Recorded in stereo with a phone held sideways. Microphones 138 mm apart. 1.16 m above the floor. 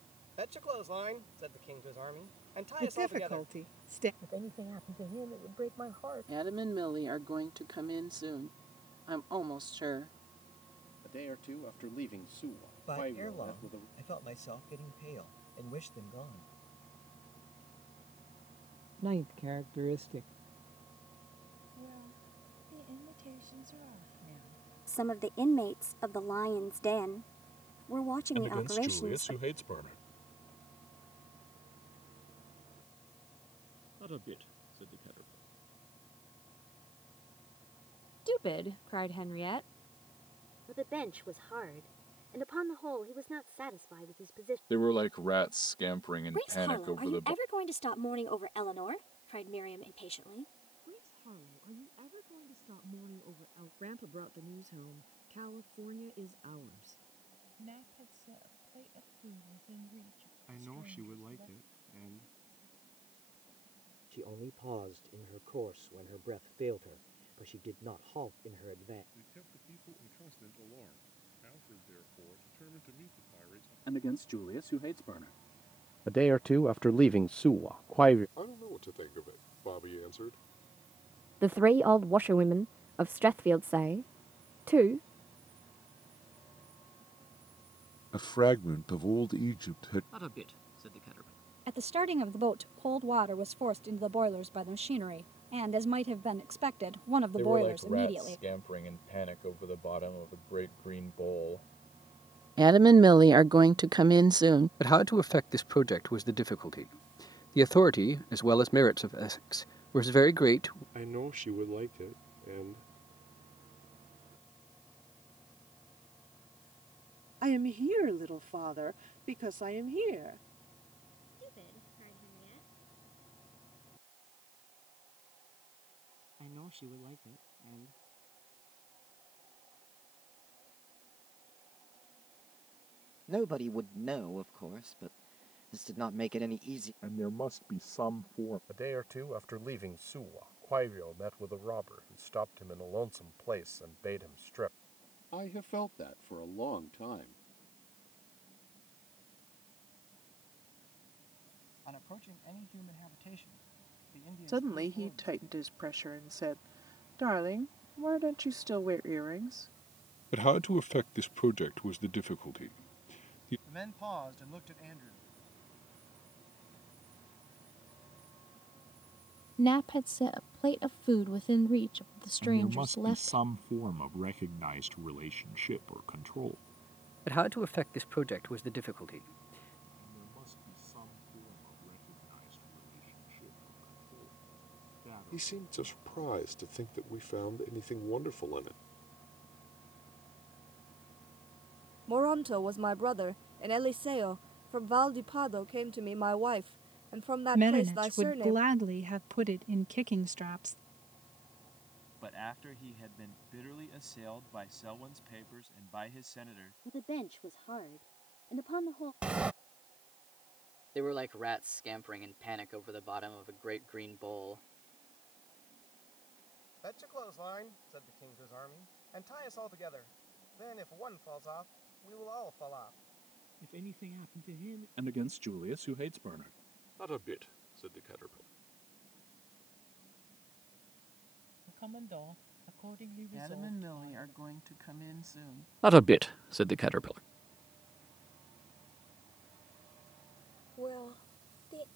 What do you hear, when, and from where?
0.4 s a man speaking: 55° right (ahead or behind)
2.8 s a woman speaking: 75° right (ahead or behind)
4.2 s a man speaking: 30° right (ahead or behind)
6.3 s a woman speaking: 35° right (ahead or behind)
11.0 s a man speaking: 80° left
12.9 s a man speaking: 65° left (ahead or behind)
19.0 s a man speaking: 50° right (ahead or behind)
21.8 s a woman speaking: 90° right
24.9 s a woman speaking: 20° left (ahead or behind)
28.4 s a man speaking: 65° left (ahead or behind)
34.0 s a man speaking: 55° right (ahead or behind)
38.3 s a woman speaking: 40° left (ahead or behind)
40.7 s a woman speaking: 10° right (ahead or behind)
44.7 s a man speaking: 35° left (ahead or behind)
46.3 s a woman speaking: 55° left (ahead or behind)
50.9 s a woman speaking: 50° right (ahead or behind)
53.8 s a woman speaking: 65° right (ahead or behind)
57.6 s a woman speaking: 70° right (ahead or behind)
60.5 s a man speaking: 10° right (ahead or behind)
64.1 s a man speaking: 65° right (ahead or behind)
69.1 s a man speaking: 10° left (ahead or behind)
73.9 s a man speaking: 35° left (ahead or behind)
76.1 s a man speaking: 10° left (ahead or behind)
78.4 s a man speaking: 50° left (ahead or behind)
81.4 s a woman speaking: 15° right (ahead or behind)
88.1 s a man speaking: 35° left (ahead or behind)
90.1 s a man speaking: centre (ahead or behind)
91.7 s a woman speaking: 50° right (ahead or behind)
97.4 s a man speaking: 70° left (ahead or behind)
102.6 s a woman speaking: 30° right (ahead or behind)
104.8 s a man speaking: 30° left (ahead or behind)
110.9 s a man speaking: 90° right
117.4 s a woman speaking: 85° right
121.4 s a woman speaking: 55° left (ahead or behind)
126.4 s a man speaking: 50° right (ahead or behind)
133.3 s a man speaking: 5° right (ahead or behind)
137.0 s a man speaking: 20° left (ahead or behind)
138.7 s a man speaking: 20° right (ahead or behind)
145.3 s a man speaking: 80° left
151.8 s a man speaking: 55° left (ahead or behind)
154.5 s a woman speaking: 30° right (ahead or behind)
160.3 s a man speaking: 65° left (ahead or behind)
163.7 s a man speaking: centre (ahead or behind)
169.6 s a woman speaking: 40° left (ahead or behind)
172.4 s a man speaking: 55° right (ahead or behind)
177.3 s a man speaking: 15° left (ahead or behind)
180.0 s a man speaking: 50° right (ahead or behind)
185.3 s a man speaking: 85° left
192.1 s a woman speaking: 40° right (ahead or behind)
197.5 s a woman speaking: 70° right (ahead or behind)
202.2 s a man speaking: 5° right (ahead or behind)
206.8 s a woman speaking: 55° left (ahead or behind)
209.2 s a sliding door: 10° right (ahead or behind)
210.9 s a man speaking: 10° right (ahead or behind)
216.8 s a man speaking: 30° left (ahead or behind)
223.6 s a man speaking: 80° right
225.0 s a man speaking: 60° right (ahead or behind)
227.0 s a man speaking: 5° left (ahead or behind)
231.7 s a woman speaking: 80° right
233.3 s a woman speaking: 25° right (ahead or behind)
235.8 s a man speaking: centre (ahead or behind)
240.8 s a woman speaking: 40° left (ahead or behind)